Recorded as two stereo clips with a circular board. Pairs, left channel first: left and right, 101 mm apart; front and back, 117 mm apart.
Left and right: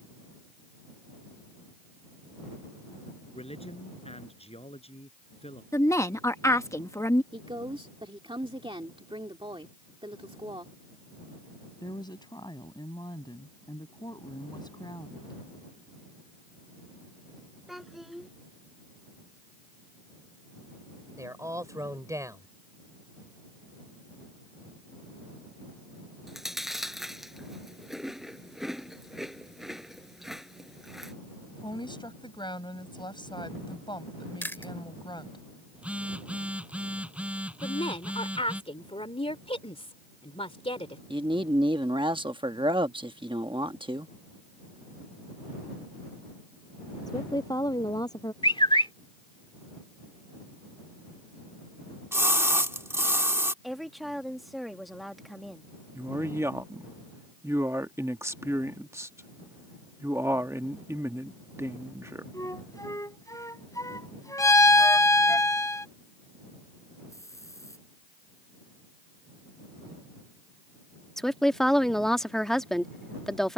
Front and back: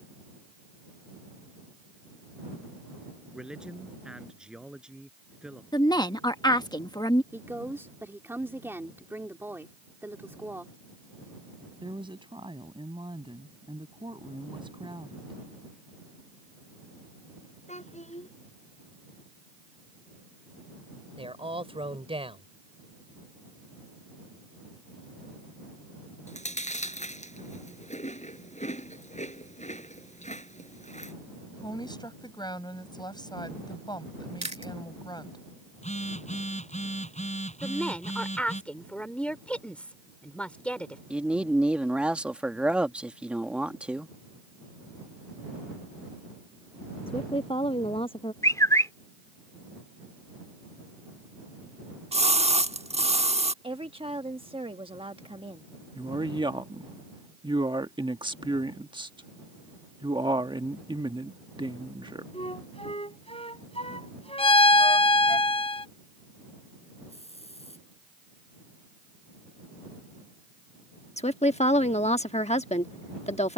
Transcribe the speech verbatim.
Religion and geology, Philip. The men are asking for a... He goes, but he comes again to bring the boy, the little squaw. There was a trial in London, and the courtroom was crowded. Betty. They're all thrown down. The pony struck the ground on its left side with a bump that made the animal grunt. The men are asking for a mere pittance, and must get it if... You needn't even wrestle for grubs if you don't want to. Swiftly following the loss of her... Every child in Surrey was allowed to come in. You are young. You are inexperienced. You are in imminent danger. Swiftly following the loss of her husband, the Dauphin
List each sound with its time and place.
3.3 s a man speaking: 100° left
5.7 s a woman speaking: 40° left
7.3 s a woman speaking: 110° right
11.8 s a woman speaking: 135° left
17.7 s a child speaking: straight ahead
21.2 s a man speaking: 145° right
26.3 s chewing: straight ahead
31.5 s a woman speaking: 50° left
34.4 s chewing: 160° left
35.8 s a phone buzzing: 10° right
37.6 s a woman speaking: 80° left
41.1 s a man speaking: 100° right
47.1 s a woman speaking: 40° left
48.4 s a bird: 60° left
52.1 s a splash: 155° right
53.6 s a woman speaking: straight behind
56.0 s a woman speaking: 145° right
62.3 s a flute: 35° left
64.4 s a violin: 35° left
67.1 s a hiss: 30° left
71.2 s a woman speaking: 5° left